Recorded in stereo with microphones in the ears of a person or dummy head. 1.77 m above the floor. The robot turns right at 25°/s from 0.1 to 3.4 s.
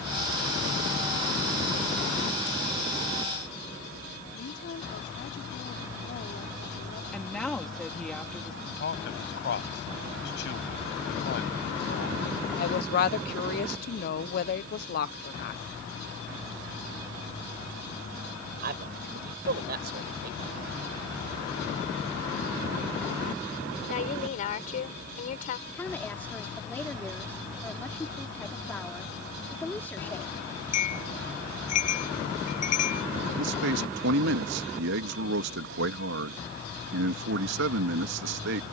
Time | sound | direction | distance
4.3 | a woman speaking | 65° left (ahead or behind) | ?
7.1 | a woman speaking | 5° left (ahead or behind) | ?
8.7 | a man speaking | 75° left (ahead or behind) | ?
12.6 | a woman speaking | 60° left (ahead or behind) | ?
18.6 | a man speaking | 60° right (ahead or behind) | ?
23.9 | a woman speaking | 45° left (ahead or behind) | ?
25.7 | a woman speaking | 10° left (ahead or behind) | ?
30.7 | a bell | 45° left (ahead or behind) | ?
33.4 | a man speaking | 65° right (ahead or behind) | ?